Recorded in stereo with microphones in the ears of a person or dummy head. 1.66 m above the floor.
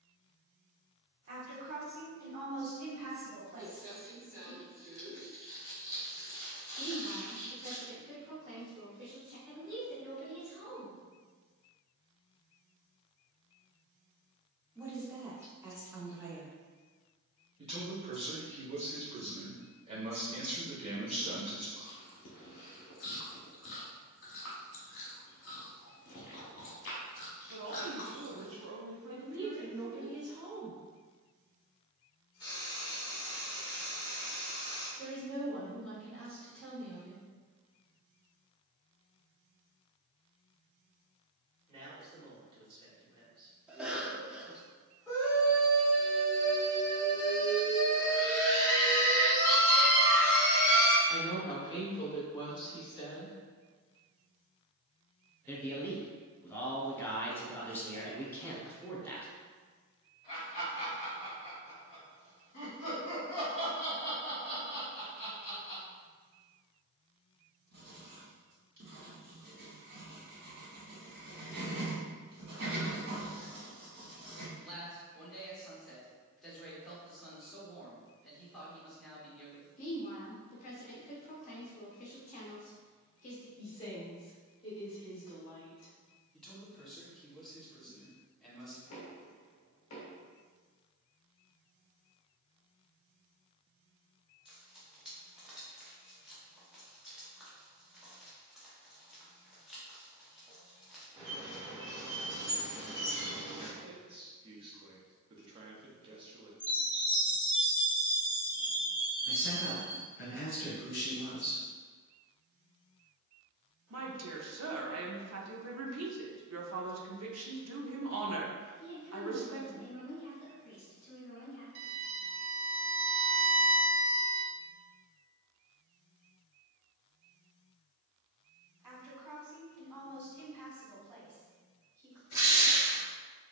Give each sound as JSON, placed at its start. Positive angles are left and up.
{"t": 1.3, "sound": "a woman speaking", "side_deg": -45, "distance_m": 1.4}
{"t": 3.6, "sound": "crumpling", "side_deg": -20, "distance_m": 1.7}
{"t": 6.8, "sound": "a woman speaking", "side_deg": -35, "distance_m": 1.2}
{"t": 9.5, "sound": "a woman speaking", "side_deg": -10, "distance_m": 1.9}
{"t": 14.8, "sound": "a woman speaking", "side_deg": -15, "distance_m": 0.9}
{"t": 17.6, "sound": "a man speaking", "side_deg": -30, "distance_m": 1.4}
{"t": 21.8, "sound": "chewing", "side_deg": 65, "distance_m": 0.9}
{"t": 27.5, "sound": "a woman speaking", "side_deg": -85, "distance_m": 0.6}
{"t": 29.1, "sound": "a woman speaking", "side_deg": -20, "distance_m": 0.8}
{"t": 32.4, "sound": "frying", "side_deg": 20, "distance_m": 1.2}
{"t": 35.0, "sound": "a woman speaking", "side_deg": 5, "distance_m": 1.5}
{"t": 41.7, "sound": "a man speaking", "side_deg": -25, "distance_m": 1.6}
{"t": 43.7, "sound": "a cough", "side_deg": 0, "distance_m": 0.6}
{"t": 45.1, "sound": "a scream", "side_deg": 15, "distance_m": 0.9}
{"t": 51.1, "sound": "a woman speaking", "side_deg": 20, "distance_m": 1.0}
{"t": 55.5, "sound": "a man speaking", "side_deg": 15, "distance_m": 0.9}
{"t": 60.3, "sound": "laughter", "side_deg": 35, "distance_m": 2.0}
{"t": 67.7, "sound": "writing", "side_deg": -60, "distance_m": 1.5}
{"t": 74.6, "sound": "a man speaking", "side_deg": 0, "distance_m": 1.1}
{"t": 79.8, "sound": "a woman speaking", "side_deg": 40, "distance_m": 0.7}
{"t": 83.6, "sound": "a woman speaking", "side_deg": 25, "distance_m": 1.8}
{"t": 86.3, "sound": "a man speaking", "side_deg": 5, "distance_m": 1.1}
{"t": 88.9, "sound": "knocking", "side_deg": 40, "distance_m": 0.8}
{"t": 94.5, "sound": "frying", "side_deg": -5, "distance_m": 1.0}
{"t": 101.2, "sound": "a squeak", "side_deg": -20, "distance_m": 1.8}
{"t": 103.8, "sound": "a man speaking", "side_deg": -30, "distance_m": 0.6}
{"t": 106.6, "sound": "a chime", "side_deg": 5, "distance_m": 1.0}
{"t": 109.3, "sound": "a man speaking", "side_deg": 45, "distance_m": 1.6}
{"t": 113.9, "sound": "a woman speaking", "side_deg": -85, "distance_m": 0.7}
{"t": 118.8, "sound": "a woman speaking", "side_deg": 50, "distance_m": 1.4}
{"t": 121.8, "sound": "a violin", "side_deg": -30, "distance_m": 0.7}
{"t": 128.8, "sound": "a woman speaking", "side_deg": -15, "distance_m": 1.8}
{"t": 132.3, "sound": "a drill", "side_deg": -15, "distance_m": 0.7}